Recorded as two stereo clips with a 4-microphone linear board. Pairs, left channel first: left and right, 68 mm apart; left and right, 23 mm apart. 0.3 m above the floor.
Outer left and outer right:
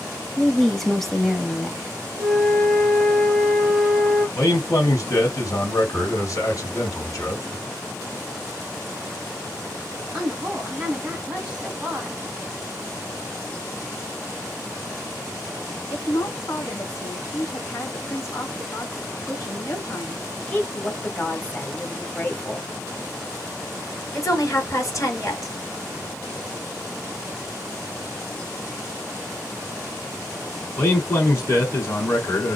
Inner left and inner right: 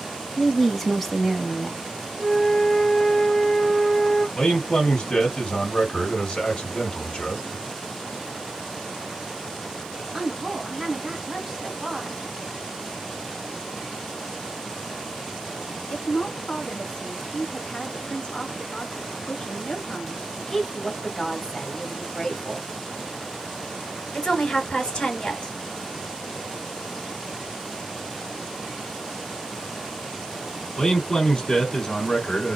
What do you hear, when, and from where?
0.4 s a woman speaking: 5° left (ahead or behind), 1.2 m
2.2 s a flute: 10° right (ahead or behind), 1.3 m
4.3 s a man speaking: 50° left (ahead or behind), 2.5 m
10.1 s a woman speaking: 15° right (ahead or behind), 2.5 m
15.9 s a woman speaking: 45° left (ahead or behind), 3.5 m
20.5 s a woman speaking: 25° left (ahead or behind), 1.7 m
24.1 s a woman speaking: 45° left (ahead or behind), 4 m
30.8 s a man speaking: 40° left (ahead or behind), 3 m